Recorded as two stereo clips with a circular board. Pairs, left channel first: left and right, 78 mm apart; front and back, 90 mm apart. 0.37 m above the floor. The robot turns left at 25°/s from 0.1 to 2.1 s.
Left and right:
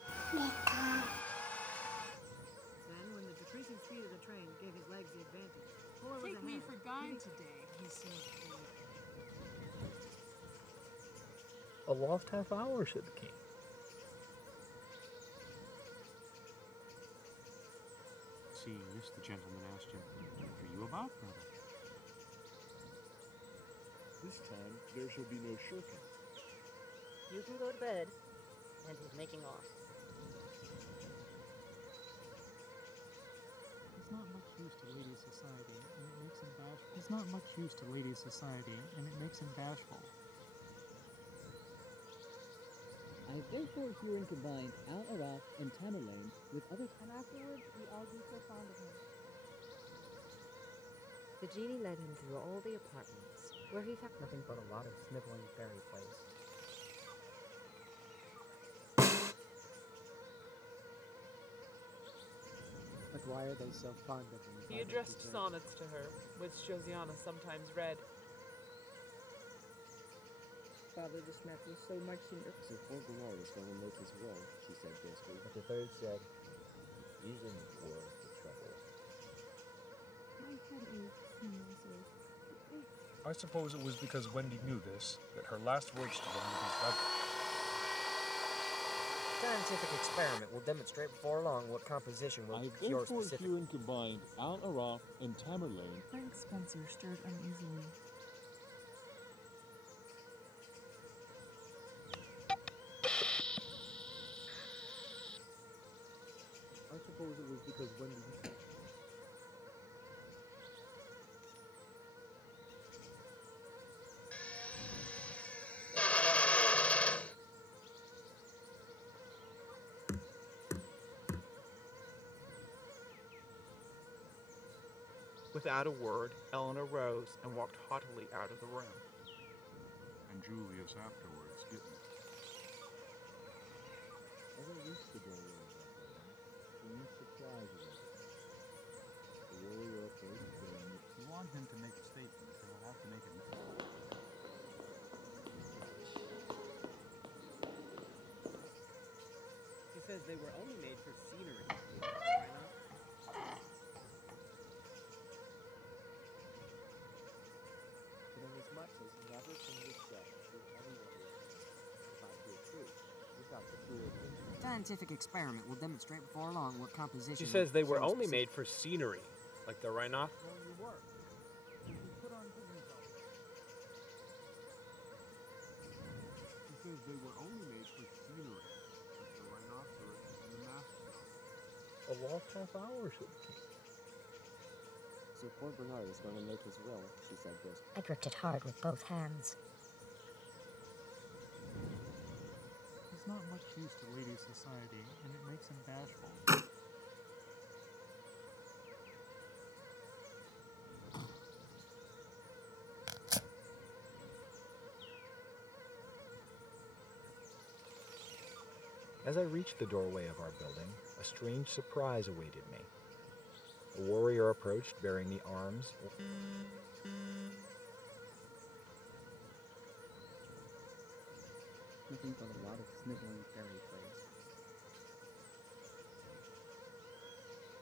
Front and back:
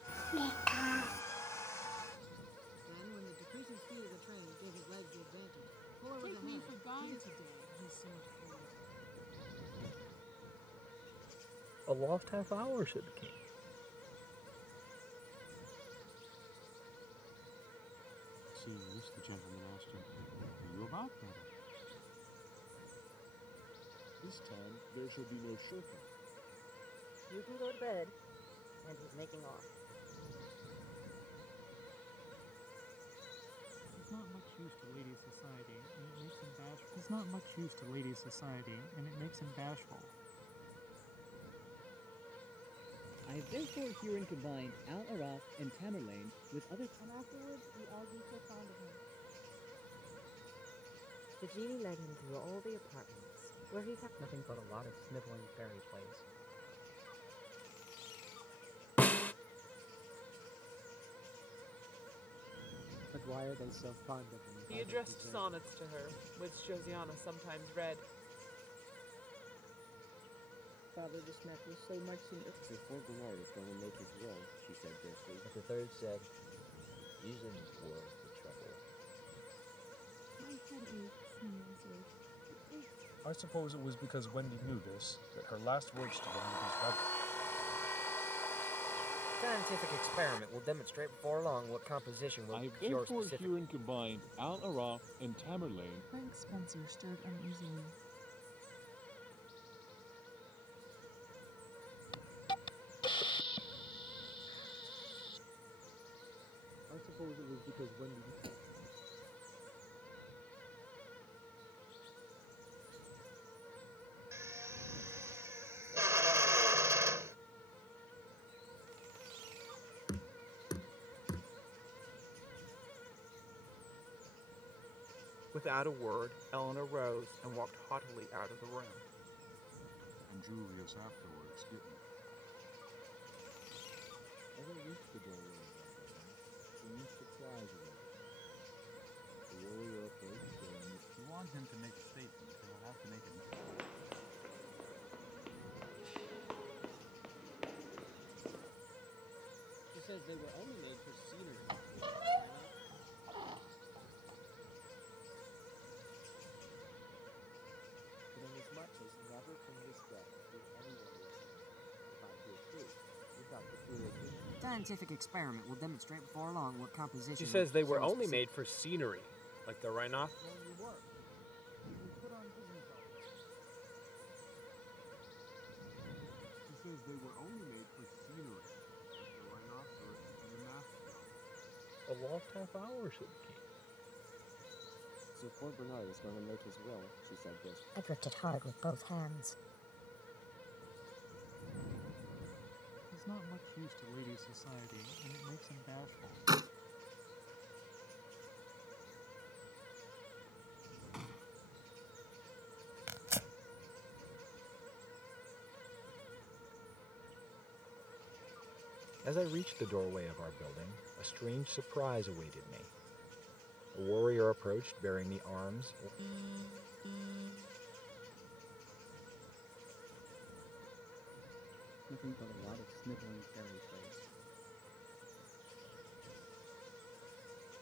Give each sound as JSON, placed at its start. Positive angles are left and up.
{"t": 0.1, "sound": "a child speaking", "azimuth_deg": -60}
{"t": 2.9, "sound": "a man speaking", "azimuth_deg": 150}
{"t": 6.2, "sound": "a woman speaking", "azimuth_deg": 5}
{"t": 11.9, "sound": "a man speaking", "azimuth_deg": 130}
{"t": 18.6, "sound": "a man speaking", "azimuth_deg": 0}
{"t": 24.2, "sound": "a man speaking", "azimuth_deg": 30}
{"t": 27.3, "sound": "a woman speaking", "azimuth_deg": 15}
{"t": 34.0, "sound": "a man speaking", "azimuth_deg": -65}
{"t": 37.0, "sound": "a man speaking", "azimuth_deg": 125}
{"t": 43.3, "sound": "a man speaking", "azimuth_deg": 105}
{"t": 47.0, "sound": "a woman speaking", "azimuth_deg": 150}
{"t": 51.4, "sound": "a woman speaking", "azimuth_deg": -20}
{"t": 54.2, "sound": "a man speaking", "azimuth_deg": 105}
{"t": 59.0, "sound": "a snare drum", "azimuth_deg": -65}
{"t": 63.1, "sound": "a man speaking", "azimuth_deg": -130}
{"t": 64.7, "sound": "a woman speaking", "azimuth_deg": -135}
{"t": 71.0, "sound": "a woman speaking", "azimuth_deg": 140}
{"t": 72.6, "sound": "a man speaking", "azimuth_deg": -65}
{"t": 75.4, "sound": "a man speaking", "azimuth_deg": -75}
{"t": 80.4, "sound": "a woman speaking", "azimuth_deg": 120}
{"t": 83.2, "sound": "a man speaking", "azimuth_deg": 5}
{"t": 86.0, "sound": "a blender", "azimuth_deg": 0}
{"t": 89.4, "sound": "a man speaking", "azimuth_deg": 120}
{"t": 92.5, "sound": "a man speaking", "azimuth_deg": 105}
{"t": 96.1, "sound": "a woman speaking", "azimuth_deg": -145}
{"t": 102.1, "sound": "a hiss", "azimuth_deg": 15}
{"t": 106.9, "sound": "a man speaking", "azimuth_deg": 150}
{"t": 108.4, "sound": "a pop", "azimuth_deg": -170}
{"t": 114.3, "sound": "a drill", "azimuth_deg": 150}
{"t": 120.1, "sound": "knocking", "azimuth_deg": 40}
{"t": 125.5, "sound": "a woman speaking", "azimuth_deg": -160}
{"t": 130.3, "sound": "a man speaking", "azimuth_deg": -155}
{"t": 134.6, "sound": "a man speaking", "azimuth_deg": 70}
{"t": 141.2, "sound": "a man speaking", "azimuth_deg": -125}
{"t": 143.5, "sound": "footsteps", "azimuth_deg": -105}
{"t": 149.9, "sound": "a man speaking", "azimuth_deg": 30}
{"t": 151.7, "sound": "a squeak", "azimuth_deg": -165}
{"t": 158.3, "sound": "a man speaking", "azimuth_deg": 45}
{"t": 164.6, "sound": "a man speaking", "azimuth_deg": 130}
{"t": 167.4, "sound": "a man speaking", "azimuth_deg": 45}
{"t": 170.4, "sound": "a woman speaking", "azimuth_deg": 145}
{"t": 176.7, "sound": "a man speaking", "azimuth_deg": -45}
{"t": 182.1, "sound": "a man speaking", "azimuth_deg": 70}
{"t": 185.3, "sound": "a man speaking", "azimuth_deg": -45}
{"t": 187.9, "sound": "a woman speaking", "azimuth_deg": -10}
{"t": 193.1, "sound": "a man speaking", "azimuth_deg": 45}
{"t": 196.5, "sound": "a clap", "azimuth_deg": -140}
{"t": 201.1, "sound": "a gunshot", "azimuth_deg": 95}
{"t": 203.1, "sound": "tearing paper", "azimuth_deg": -120}
{"t": 209.2, "sound": "a man speaking", "azimuth_deg": 130}
{"t": 216.2, "sound": "an alarm", "azimuth_deg": -170}
{"t": 222.1, "sound": "a man speaking", "azimuth_deg": -40}